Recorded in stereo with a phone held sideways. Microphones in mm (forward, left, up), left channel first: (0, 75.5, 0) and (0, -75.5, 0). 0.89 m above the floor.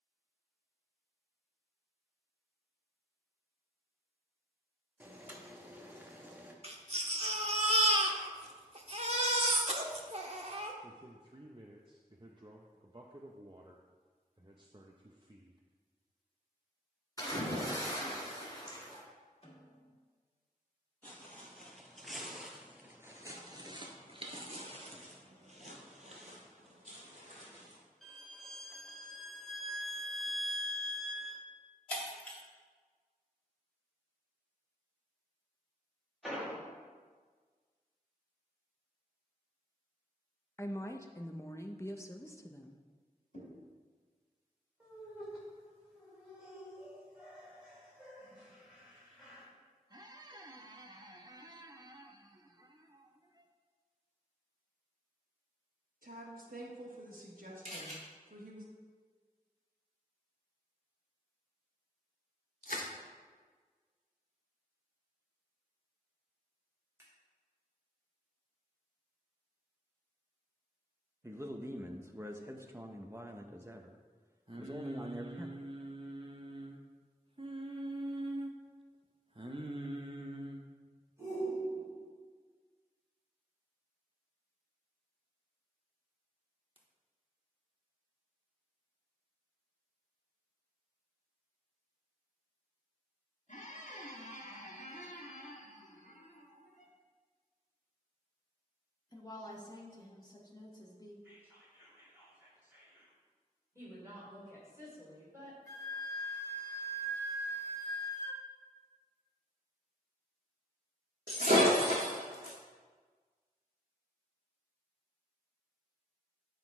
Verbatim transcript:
Within three minutes, it had drunk a bucket of water and had started to feed. I might, in the morning, be of service to them. Tad was thankful for the suggestion, for he was... The little demons were as headstrong and violent as ever. It was only on their pen. And while I sang to him such notes as these, he would not look at Cicely, but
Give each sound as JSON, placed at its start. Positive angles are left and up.
{"t": 5.0, "sound": "boiling", "side_deg": -15, "distance_m": 0.8}
{"t": 6.6, "sound": "a baby crying", "side_deg": -45, "distance_m": 0.8}
{"t": 10.8, "sound": "a man speaking", "side_deg": -30, "distance_m": 0.5}
{"t": 17.2, "sound": "a splash", "side_deg": 25, "distance_m": 1.9}
{"t": 19.4, "sound": "a snare drum", "side_deg": 40, "distance_m": 1.5}
{"t": 21.0, "sound": "footsteps", "side_deg": 10, "distance_m": 1.7}
{"t": 28.0, "sound": "a violin", "side_deg": 0, "distance_m": 0.6}
{"t": 31.9, "sound": "breaking glass", "side_deg": 10, "distance_m": 1.9}
{"t": 36.2, "sound": "an explosion", "side_deg": -5, "distance_m": 1.8}
{"t": 40.6, "sound": "a woman speaking", "side_deg": 20, "distance_m": 0.5}
{"t": 43.3, "sound": "a thud", "side_deg": 55, "distance_m": 2.0}
{"t": 44.8, "sound": "laughter", "side_deg": -5, "distance_m": 3.0}
{"t": 49.9, "sound": "a squeak", "side_deg": -25, "distance_m": 0.6}
{"t": 56.0, "sound": "a woman speaking", "side_deg": -70, "distance_m": 1.3}
{"t": 57.6, "sound": "a camera shutter", "side_deg": -50, "distance_m": 2.0}
{"t": 62.6, "sound": "crushing", "side_deg": 70, "distance_m": 1.2}
{"t": 67.0, "sound": "scissors", "side_deg": -15, "distance_m": 2.0}
{"t": 71.2, "sound": "a man speaking", "side_deg": -15, "distance_m": 0.6}
{"t": 74.5, "sound": "singing", "side_deg": -35, "distance_m": 0.6}
{"t": 81.2, "sound": "a shout", "side_deg": -20, "distance_m": 3.5}
{"t": 86.8, "sound": "a ringtone", "side_deg": -35, "distance_m": 1.2}
{"t": 93.5, "sound": "a squeak", "side_deg": 55, "distance_m": 1.0}
{"t": 99.1, "sound": "a woman speaking", "side_deg": 25, "distance_m": 1.2}
{"t": 101.2, "sound": "whispering", "side_deg": -15, "distance_m": 2.5}
{"t": 103.8, "sound": "a woman speaking", "side_deg": -20, "distance_m": 3.5}
{"t": 105.7, "sound": "a flute", "side_deg": 20, "distance_m": 1.2}
{"t": 111.3, "sound": "breaking glass", "side_deg": -45, "distance_m": 3.0}